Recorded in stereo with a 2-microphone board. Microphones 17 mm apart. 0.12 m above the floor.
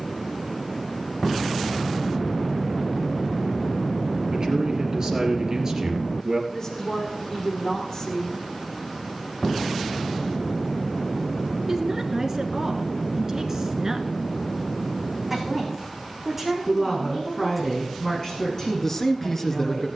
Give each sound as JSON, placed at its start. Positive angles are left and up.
{"t": 4.3, "sound": "a man speaking", "side_deg": -40, "distance_m": 2.5}
{"t": 6.5, "sound": "a woman speaking", "side_deg": 30, "distance_m": 5.0}
{"t": 11.7, "sound": "a woman speaking", "side_deg": -30, "distance_m": 1.2}
{"t": 15.3, "sound": "a woman speaking", "side_deg": -10, "distance_m": 6.5}
{"t": 16.7, "sound": "a woman speaking", "side_deg": 30, "distance_m": 7.5}
{"t": 18.8, "sound": "a man speaking", "side_deg": 25, "distance_m": 1.7}